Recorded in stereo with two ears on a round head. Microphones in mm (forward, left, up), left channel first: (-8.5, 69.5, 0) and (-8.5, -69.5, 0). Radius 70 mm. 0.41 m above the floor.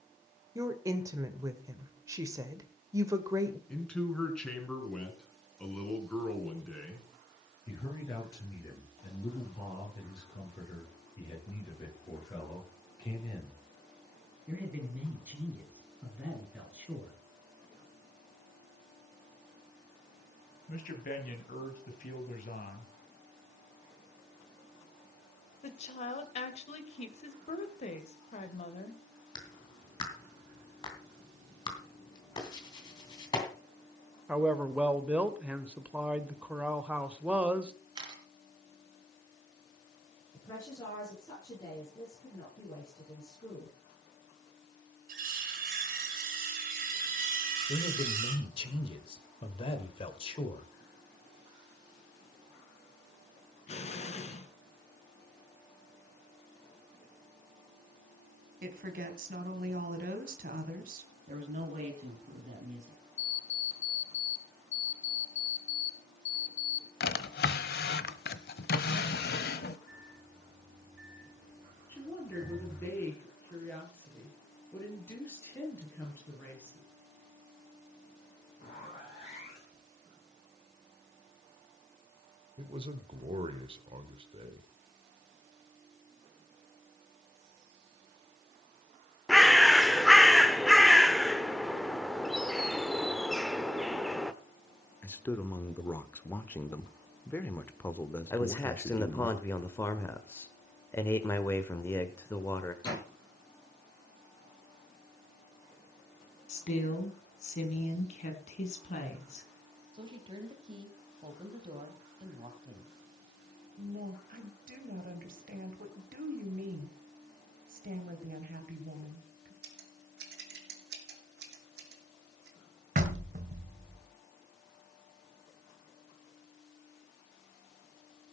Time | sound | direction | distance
0.6 | a woman speaking | 20° right (ahead or behind) | 1.6 m
3.7 | a man speaking | 5° left (ahead or behind) | 4 m
7.7 | a man speaking | 30° left (ahead or behind) | 9 m
14.5 | a man speaking | 5° right (ahead or behind) | 6 m
20.7 | a man speaking | 55° left (ahead or behind) | 3 m
25.6 | a woman speaking | 50° left (ahead or behind) | 2 m
29.4 | a clap | 30° left (ahead or behind) | 2.5 m
34.3 | a man speaking | 10° right (ahead or behind) | 1.2 m
38.0 | a camera shutter | 25° right (ahead or behind) | 3 m
40.3 | a woman speaking | 25° left (ahead or behind) | 9.5 m
45.1 | cutlery clinking | 60° right (ahead or behind) | 3.5 m
47.7 | a man speaking | 35° left (ahead or behind) | 1.8 m
53.7 | an explosion | 45° left (ahead or behind) | 3 m
58.6 | a woman speaking | 60° right (ahead or behind) | 3 m
61.3 | a man speaking | 55° right (ahead or behind) | 3 m
63.2 | an alarm clock | 40° left (ahead or behind) | 2 m
67.0 | a drawer | 70° left (ahead or behind) | 1.1 m
69.9 | a microwave | 5° right (ahead or behind) | 5 m
71.9 | a woman speaking | 15° left (ahead or behind) | 6.5 m
78.6 | a zipper | 45° left (ahead or behind) | 7 m
82.6 | a man speaking | 35° right (ahead or behind) | 1.3 m
89.3 | a bird | centre (ahead or behind) | 0.9 m
95.0 | a man speaking | 10° left (ahead or behind) | 0.8 m
98.3 | a man speaking | 15° left (ahead or behind) | 1.1 m
102.8 | a door slam | 25° left (ahead or behind) | 9 m
106.5 | a woman speaking | 50° left (ahead or behind) | 4 m
109.9 | a woman speaking | 30° right (ahead or behind) | 2.5 m
113.8 | a woman speaking | 60° right (ahead or behind) | 3 m
119.6 | scissors | 70° right (ahead or behind) | 3 m
123.0 | knocking | 50° right (ahead or behind) | 1.9 m